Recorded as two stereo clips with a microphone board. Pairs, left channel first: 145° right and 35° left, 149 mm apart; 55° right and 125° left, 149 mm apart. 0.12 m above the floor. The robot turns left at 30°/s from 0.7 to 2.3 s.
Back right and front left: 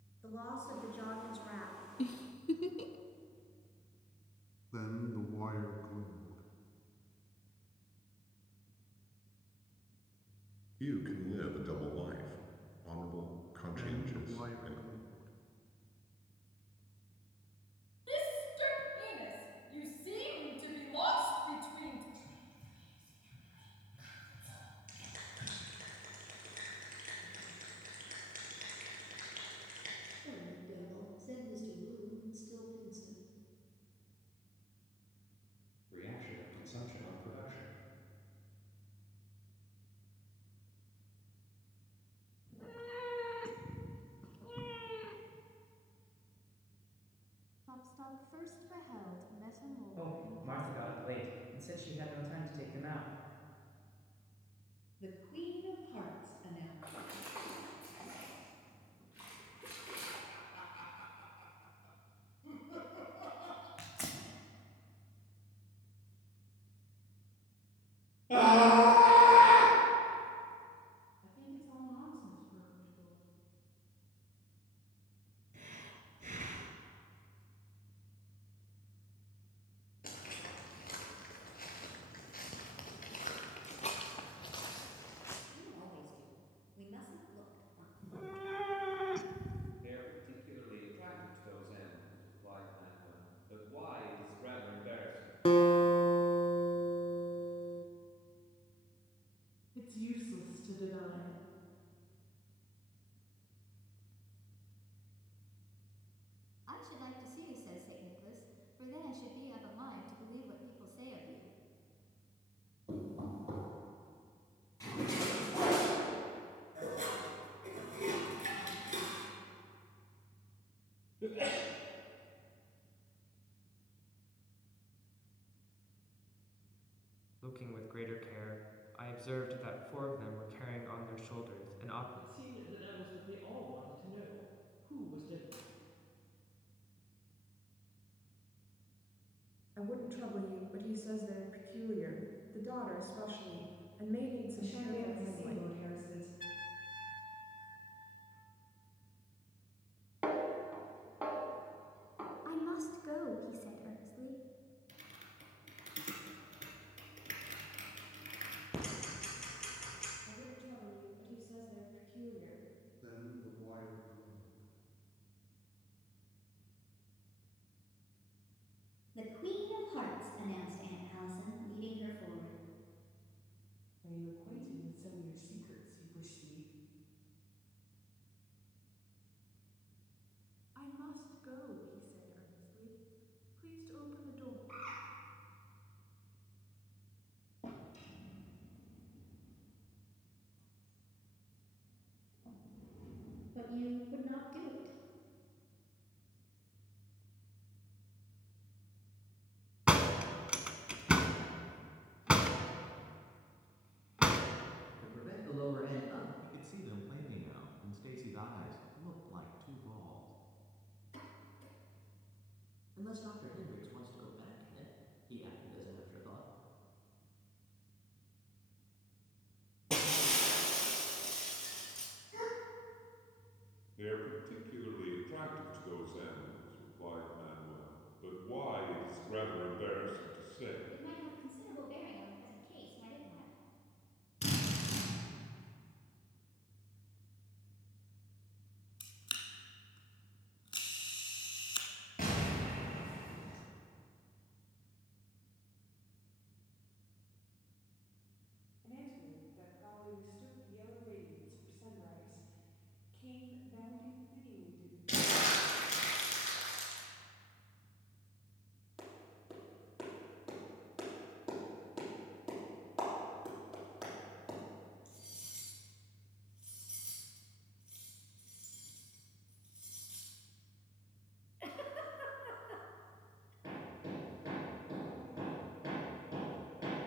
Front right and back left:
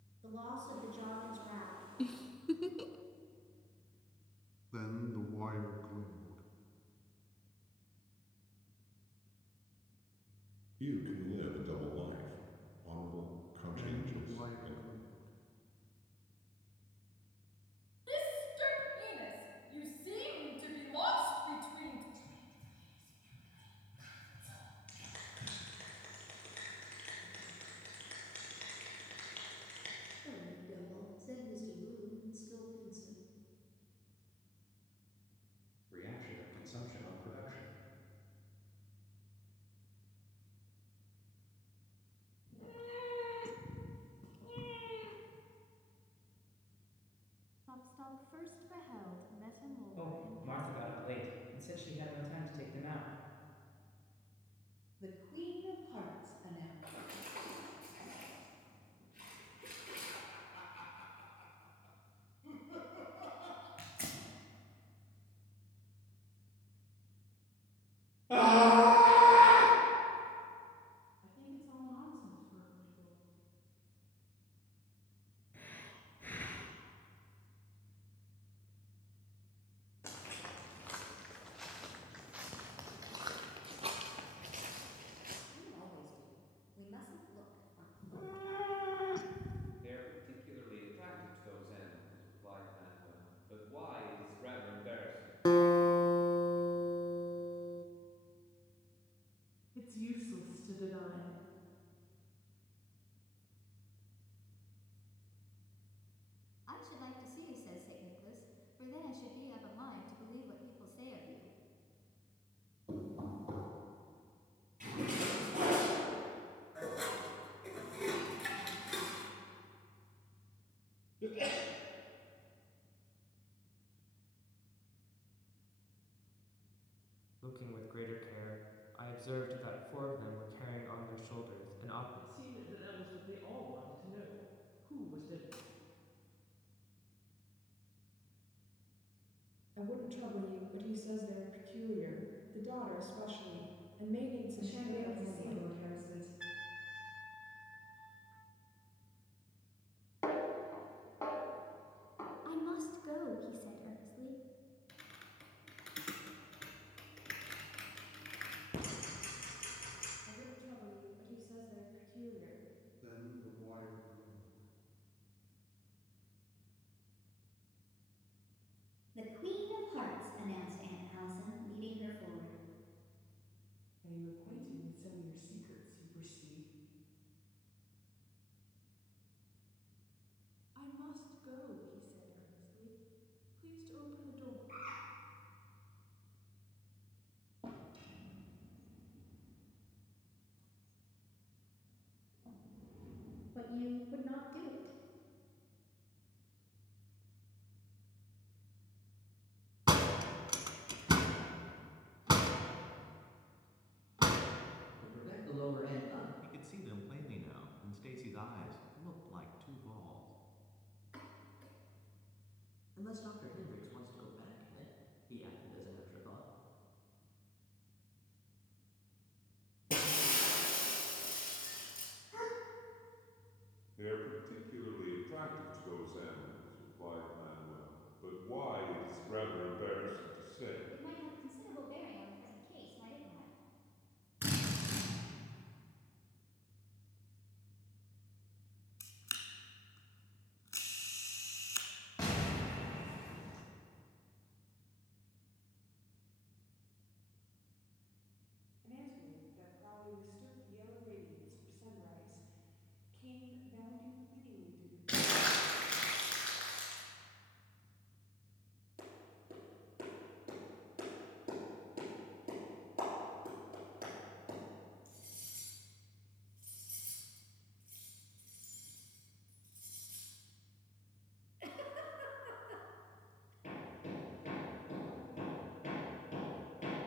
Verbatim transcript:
The loss of the daughter's wrath. Then the wire glowed. You can live a double life, honorable, conscientious. Then the wire glowed. Mister Penis, you seem to be lost between... Very well, said Mister Wu in still pencil. Reaction of consumption on production. Hopstock first beheld Metamorph. Oh, Martha got up late and said she had no time to take them out. The Queen of Hearts announced. It's useless to deny it. I should like to see you, says Saint Nicholas, for then I should be of a mind to believe what people say of you. Looking with greater care, I observed that four of them were carrying on their shoulders an object. It seemed that was what they all wanted to know. Who was dead? I wouldn't trouble you, but he says they're peculiar. The daughter especially, and may need some care from the Lord Harris's. I must go, he said earnestly. Then the wire glowed. The Queen of Hearts, announced Aunt Allison, leading her forward. I am acquainted with some of your secrets, you foresee. I must go, he said earnestly. Please to open the door. But you would not do it. To prevent the lower end up. I could see them plainly now, and Stacy's eyes looked like two balls. Unless Doctor Hendricks wants to go back in it, he added as an afterthought. They're particularly attracted to those animals, replied Manuel, but why is rather embarrassing to say. It might have considerable bearing on the present case, might it not? An antelope that proudly restored yellow radiance for sunrise came bounding fleetingly to the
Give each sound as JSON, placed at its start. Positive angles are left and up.
{"t": 0.2, "sound": "a woman speaking", "azimuth_deg": 145, "distance_m": 2.0}
{"t": 2.0, "sound": "a giggle", "azimuth_deg": -140, "distance_m": 0.5}
{"t": 4.7, "sound": "a man speaking", "azimuth_deg": -130, "distance_m": 1.1}
{"t": 10.8, "sound": "a man speaking", "azimuth_deg": 130, "distance_m": 1.8}
{"t": 13.8, "sound": "a man speaking", "azimuth_deg": -45, "distance_m": 1.3}
{"t": 18.1, "sound": "a shout", "azimuth_deg": -105, "distance_m": 2.0}
{"t": 22.1, "sound": "whispering", "azimuth_deg": 115, "distance_m": 4.5}
{"t": 24.9, "sound": "a finger snap", "azimuth_deg": 25, "distance_m": 3.0}
{"t": 30.2, "sound": "a woman speaking", "azimuth_deg": 15, "distance_m": 2.5}
{"t": 35.9, "sound": "a man speaking", "azimuth_deg": -115, "distance_m": 3.0}
{"t": 42.5, "sound": "a cat meowing", "azimuth_deg": -65, "distance_m": 0.9}
{"t": 47.7, "sound": "a woman speaking", "azimuth_deg": 65, "distance_m": 1.2}
{"t": 50.0, "sound": "a man speaking", "azimuth_deg": -35, "distance_m": 2.5}
{"t": 55.0, "sound": "a woman speaking", "azimuth_deg": -170, "distance_m": 3.0}
{"t": 56.8, "sound": "a splash", "azimuth_deg": 110, "distance_m": 3.5}
{"t": 60.3, "sound": "laughter", "azimuth_deg": -95, "distance_m": 4.0}
{"t": 63.8, "sound": "tearing paper", "azimuth_deg": 125, "distance_m": 2.5}
{"t": 68.3, "sound": "a scream", "azimuth_deg": -130, "distance_m": 3.0}
{"t": 71.2, "sound": "a woman speaking", "azimuth_deg": -105, "distance_m": 5.0}
{"t": 75.5, "sound": "breathing", "azimuth_deg": 20, "distance_m": 0.8}
{"t": 80.0, "sound": "footsteps", "azimuth_deg": -130, "distance_m": 2.5}
{"t": 85.5, "sound": "a woman speaking", "azimuth_deg": 10, "distance_m": 2.5}
{"t": 88.0, "sound": "a cat meowing", "azimuth_deg": -60, "distance_m": 0.7}
{"t": 89.8, "sound": "a man speaking", "azimuth_deg": 45, "distance_m": 4.0}
{"t": 95.5, "sound": "a guitar", "azimuth_deg": -110, "distance_m": 0.8}
{"t": 99.8, "sound": "a woman speaking", "azimuth_deg": -120, "distance_m": 1.4}
{"t": 106.7, "sound": "a woman speaking", "azimuth_deg": -10, "distance_m": 1.3}
{"t": 112.9, "sound": "knocking", "azimuth_deg": 80, "distance_m": 4.5}
{"t": 114.8, "sound": "a splash", "azimuth_deg": 145, "distance_m": 4.0}
{"t": 116.8, "sound": "dishes clattering", "azimuth_deg": 35, "distance_m": 1.8}
{"t": 121.2, "sound": "a sneeze", "azimuth_deg": -40, "distance_m": 3.0}
{"t": 127.4, "sound": "a man speaking", "azimuth_deg": -65, "distance_m": 1.3}
{"t": 132.2, "sound": "a woman speaking", "azimuth_deg": 65, "distance_m": 1.6}
{"t": 135.5, "sound": "a gunshot", "azimuth_deg": 25, "distance_m": 1.3}
{"t": 139.8, "sound": "a woman speaking", "azimuth_deg": 105, "distance_m": 2.0}
{"t": 144.6, "sound": "a woman speaking", "azimuth_deg": 175, "distance_m": 2.5}
{"t": 146.4, "sound": "a trumpet", "azimuth_deg": -155, "distance_m": 0.7}
{"t": 150.2, "sound": "a snare drum", "azimuth_deg": -25, "distance_m": 1.3}
{"t": 152.4, "sound": "a woman speaking", "azimuth_deg": -90, "distance_m": 1.4}
{"t": 154.9, "sound": "typing on a keyboard", "azimuth_deg": 30, "distance_m": 1.5}
{"t": 158.7, "sound": "ticking", "azimuth_deg": -60, "distance_m": 2.5}
{"t": 160.3, "sound": "a woman speaking", "azimuth_deg": 65, "distance_m": 2.5}
{"t": 163.0, "sound": "a man speaking", "azimuth_deg": 85, "distance_m": 2.5}
{"t": 169.2, "sound": "a woman speaking", "azimuth_deg": 165, "distance_m": 3.5}
{"t": 174.0, "sound": "a woman speaking", "azimuth_deg": -75, "distance_m": 4.5}
{"t": 180.8, "sound": "a woman speaking", "azimuth_deg": 105, "distance_m": 2.0}
{"t": 184.7, "sound": "a bird", "azimuth_deg": -60, "distance_m": 4.5}
{"t": 187.6, "sound": "a drawer", "azimuth_deg": 175, "distance_m": 3.0}
{"t": 193.6, "sound": "a woman speaking", "azimuth_deg": 15, "distance_m": 3.5}
{"t": 199.9, "sound": "a door slam", "azimuth_deg": 110, "distance_m": 0.8}
{"t": 205.0, "sound": "a man speaking", "azimuth_deg": -75, "distance_m": 1.8}
{"t": 206.4, "sound": "a man speaking", "azimuth_deg": 35, "distance_m": 1.2}
{"t": 211.1, "sound": "a pop", "azimuth_deg": -155, "distance_m": 2.5}
{"t": 213.0, "sound": "a man speaking", "azimuth_deg": 0, "distance_m": 1.8}
{"t": 219.9, "sound": "breaking glass", "azimuth_deg": -60, "distance_m": 1.8}
{"t": 222.3, "sound": "a gasp", "azimuth_deg": -130, "distance_m": 5.0}
{"t": 224.0, "sound": "a man speaking", "azimuth_deg": -120, "distance_m": 3.0}
{"t": 230.9, "sound": "a woman speaking", "azimuth_deg": -125, "distance_m": 4.0}
{"t": 234.4, "sound": "a drill", "azimuth_deg": -165, "distance_m": 2.0}
{"t": 239.0, "sound": "a camera shutter", "azimuth_deg": -115, "distance_m": 1.1}
{"t": 242.2, "sound": "an explosion", "azimuth_deg": -120, "distance_m": 4.0}
{"t": 248.8, "sound": "a woman speaking", "azimuth_deg": 155, "distance_m": 4.0}
{"t": 255.1, "sound": "crumpling", "azimuth_deg": -135, "distance_m": 2.5}
{"t": 259.0, "sound": "a clap", "azimuth_deg": 125, "distance_m": 4.5}
{"t": 265.1, "sound": "cutlery clinking", "azimuth_deg": 120, "distance_m": 2.5}
{"t": 271.6, "sound": "a giggle", "azimuth_deg": 135, "distance_m": 1.6}
{"t": 273.6, "sound": "hammering", "azimuth_deg": -30, "distance_m": 3.5}